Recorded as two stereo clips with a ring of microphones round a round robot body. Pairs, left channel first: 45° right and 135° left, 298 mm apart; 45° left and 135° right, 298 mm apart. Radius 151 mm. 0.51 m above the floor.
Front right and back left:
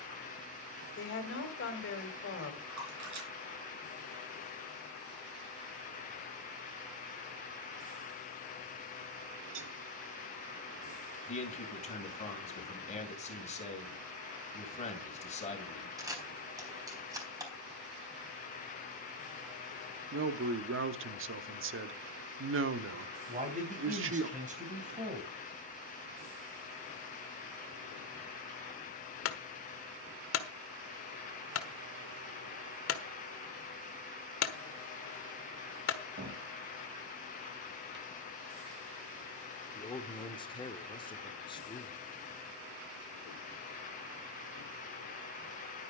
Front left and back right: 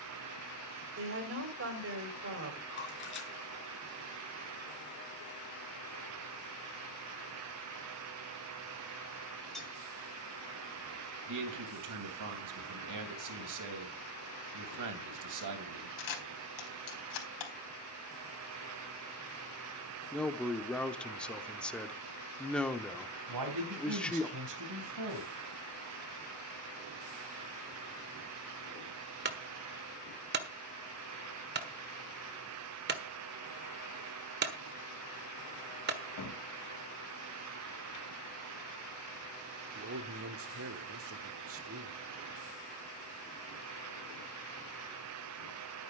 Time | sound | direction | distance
1.0 | a woman speaking | 90° right | 3 m
2.7 | a splash | 100° left | 5 m
9.5 | cutlery clinking | 135° left | 8.5 m
11.3 | a man speaking | 115° right | 3 m
16.0 | a camera shutter | 55° left | 4 m
20.1 | a man speaking | 130° left | 1.0 m
23.3 | a man speaking | 160° right | 3.5 m
29.2 | a clunk | 85° right | 1.5 m
36.2 | a cupboard door | 80° left | 2.5 m
39.8 | a man speaking | 115° right | 1.5 m